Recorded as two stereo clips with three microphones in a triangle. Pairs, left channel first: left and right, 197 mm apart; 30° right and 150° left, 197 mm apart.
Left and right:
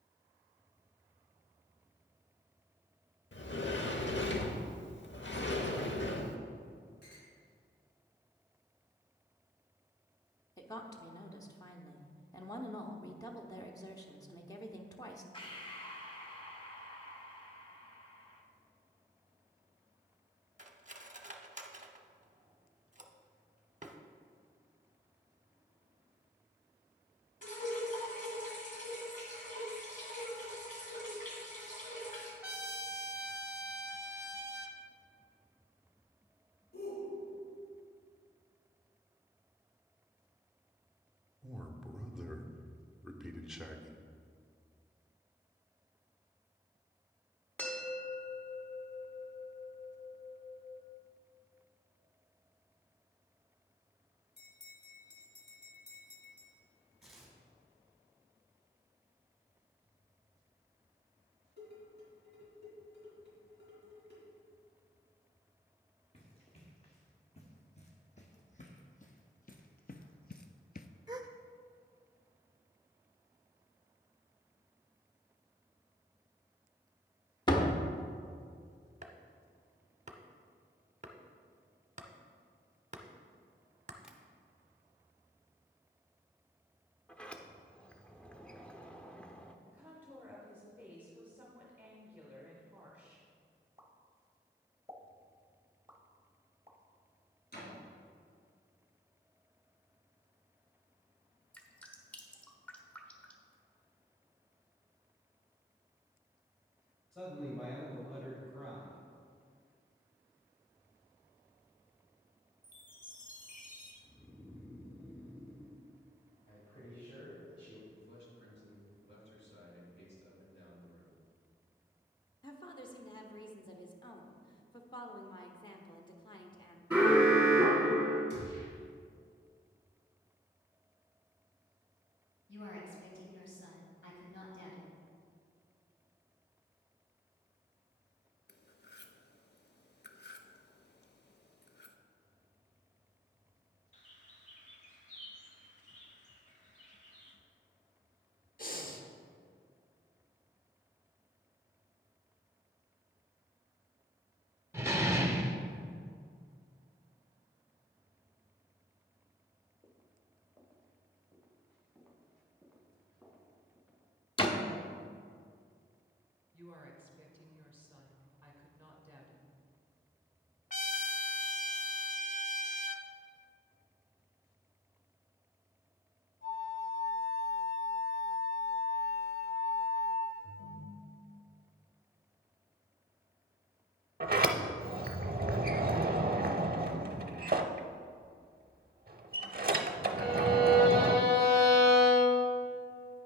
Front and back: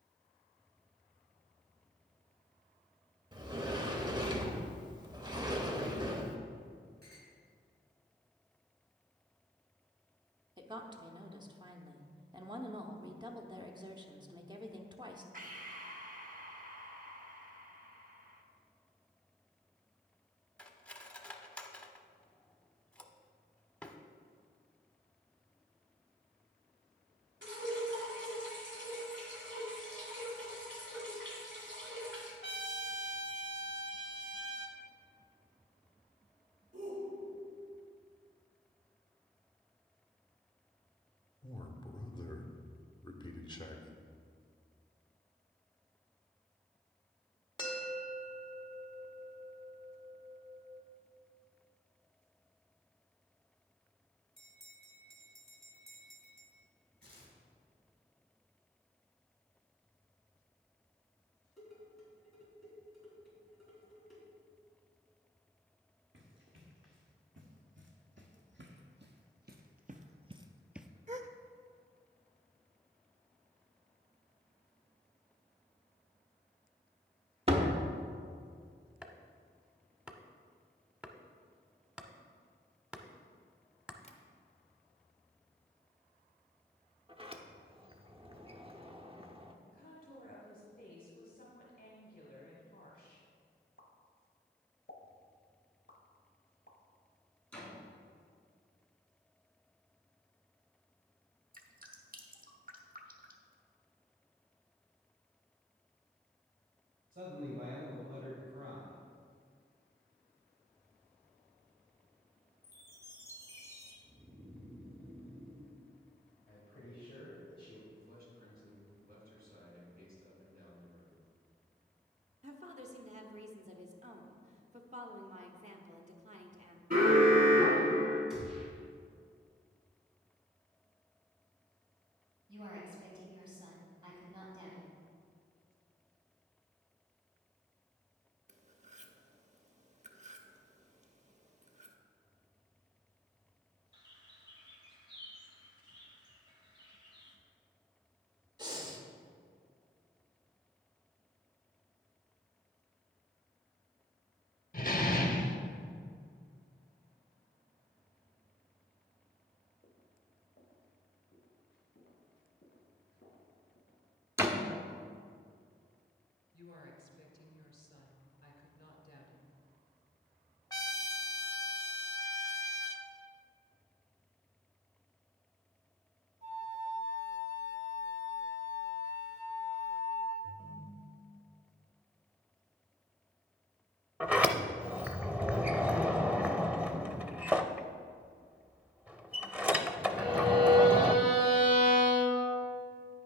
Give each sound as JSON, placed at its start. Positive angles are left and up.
{"t": 3.3, "sound": "a sliding door", "azimuth_deg": 85, "distance_m": 0.8}
{"t": 7.0, "sound": "a clink", "azimuth_deg": 120, "distance_m": 3.5}
{"t": 10.6, "sound": "a woman speaking", "azimuth_deg": 130, "distance_m": 0.8}
{"t": 15.3, "sound": "breathing", "azimuth_deg": 140, "distance_m": 0.8}
{"t": 20.6, "sound": "cutlery clinking", "azimuth_deg": -110, "distance_m": 0.7}
{"t": 27.4, "sound": "dripping", "azimuth_deg": 135, "distance_m": 2.5}
{"t": 32.4, "sound": "a trumpet", "azimuth_deg": -10, "distance_m": 0.9}
{"t": 36.7, "sound": "a shout", "azimuth_deg": 110, "distance_m": 1.5}
{"t": 41.4, "sound": "a man speaking", "azimuth_deg": -5, "distance_m": 0.8}
{"t": 47.6, "sound": "a bell", "azimuth_deg": 15, "distance_m": 1.3}
{"t": 54.4, "sound": "a bell", "azimuth_deg": 60, "distance_m": 1.4}
{"t": 57.0, "sound": "tearing paper", "azimuth_deg": 180, "distance_m": 2.5}
{"t": 61.6, "sound": "dishes clattering", "azimuth_deg": 60, "distance_m": 3.5}
{"t": 66.1, "sound": "running footsteps", "azimuth_deg": 150, "distance_m": 2.5}
{"t": 71.1, "sound": "a gasp", "azimuth_deg": -155, "distance_m": 0.6}
{"t": 77.5, "sound": "a door slam", "azimuth_deg": 135, "distance_m": 0.9}
{"t": 79.0, "sound": "chopping", "azimuth_deg": -125, "distance_m": 0.7}
{"t": 84.0, "sound": "tapping", "azimuth_deg": -5, "distance_m": 1.0}
{"t": 87.1, "sound": "a sliding door", "azimuth_deg": 170, "distance_m": 0.7}
{"t": 89.7, "sound": "a woman speaking", "azimuth_deg": -10, "distance_m": 1.2}
{"t": 93.8, "sound": "a pop", "azimuth_deg": -15, "distance_m": 1.1}
{"t": 97.5, "sound": "a door slam", "azimuth_deg": 55, "distance_m": 3.5}
{"t": 101.5, "sound": "dripping", "azimuth_deg": 170, "distance_m": 0.9}
{"t": 107.1, "sound": "a man speaking", "azimuth_deg": 175, "distance_m": 3.0}
{"t": 112.6, "sound": "a chime", "azimuth_deg": 45, "distance_m": 1.6}
{"t": 114.0, "sound": "snoring", "azimuth_deg": 165, "distance_m": 1.5}
{"t": 116.5, "sound": "a man speaking", "azimuth_deg": 30, "distance_m": 2.5}
{"t": 117.9, "sound": "a man speaking", "azimuth_deg": 115, "distance_m": 4.0}
{"t": 122.4, "sound": "a woman speaking", "azimuth_deg": 140, "distance_m": 1.0}
{"t": 126.9, "sound": "an alarm", "azimuth_deg": -170, "distance_m": 3.5}
{"t": 128.3, "sound": "a gunshot", "azimuth_deg": 65, "distance_m": 4.0}
{"t": 132.5, "sound": "a woman speaking", "azimuth_deg": 85, "distance_m": 2.5}
{"t": 138.5, "sound": "cutlery clinking", "azimuth_deg": 105, "distance_m": 0.6}
{"t": 143.9, "sound": "a bird", "azimuth_deg": 100, "distance_m": 1.3}
{"t": 148.6, "sound": "breathing", "azimuth_deg": 90, "distance_m": 0.9}
{"t": 154.7, "sound": "a door slam", "azimuth_deg": -20, "distance_m": 0.9}
{"t": 159.8, "sound": "footsteps", "azimuth_deg": 15, "distance_m": 1.7}
{"t": 164.4, "sound": "a door slam", "azimuth_deg": 95, "distance_m": 0.8}
{"t": 166.5, "sound": "a woman speaking", "azimuth_deg": -10, "distance_m": 1.7}
{"t": 170.7, "sound": "a trumpet", "azimuth_deg": 40, "distance_m": 0.6}
{"t": 176.4, "sound": "a flute", "azimuth_deg": 100, "distance_m": 2.0}
{"t": 180.4, "sound": "a ringtone", "azimuth_deg": 45, "distance_m": 1.2}
{"t": 184.2, "sound": "a sliding door", "azimuth_deg": -125, "distance_m": 0.5}
{"t": 190.2, "sound": "a violin", "azimuth_deg": 15, "distance_m": 4.0}